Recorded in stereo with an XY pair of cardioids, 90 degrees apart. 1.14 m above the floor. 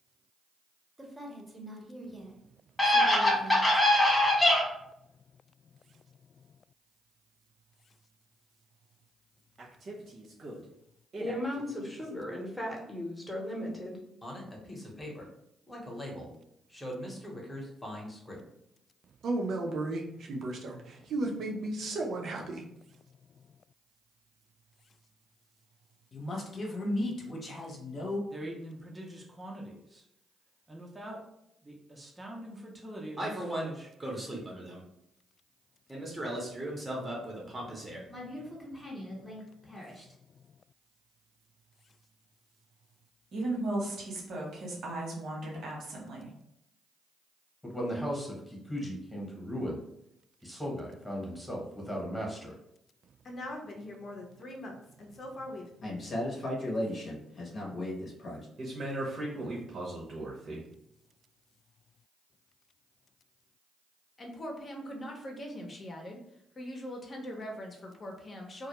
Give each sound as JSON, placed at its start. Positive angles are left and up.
{"t": 1.0, "sound": "a woman speaking", "azimuth_deg": -15, "distance_m": 0.7}
{"t": 2.8, "sound": "a scream", "azimuth_deg": 20, "distance_m": 1.0}
{"t": 9.6, "sound": "a man speaking", "azimuth_deg": -50, "distance_m": 0.8}
{"t": 11.2, "sound": "a woman speaking", "azimuth_deg": 10, "distance_m": 0.8}
{"t": 14.2, "sound": "a man speaking", "azimuth_deg": 20, "distance_m": 0.8}
{"t": 19.2, "sound": "a man speaking", "azimuth_deg": -60, "distance_m": 0.6}
{"t": 26.1, "sound": "a man speaking", "azimuth_deg": 50, "distance_m": 0.7}
{"t": 28.3, "sound": "a man speaking", "azimuth_deg": -10, "distance_m": 0.5}
{"t": 33.2, "sound": "a man speaking", "azimuth_deg": -10, "distance_m": 0.7}
{"t": 38.1, "sound": "a woman speaking", "azimuth_deg": 20, "distance_m": 1.0}
{"t": 43.3, "sound": "a woman speaking", "azimuth_deg": -65, "distance_m": 1.0}
{"t": 47.6, "sound": "a man speaking", "azimuth_deg": 10, "distance_m": 1.0}
{"t": 53.2, "sound": "a woman speaking", "azimuth_deg": 50, "distance_m": 0.6}
{"t": 55.8, "sound": "a man speaking", "azimuth_deg": 55, "distance_m": 0.7}
{"t": 58.6, "sound": "a man speaking", "azimuth_deg": -45, "distance_m": 0.8}
{"t": 64.2, "sound": "a woman speaking", "azimuth_deg": 40, "distance_m": 0.6}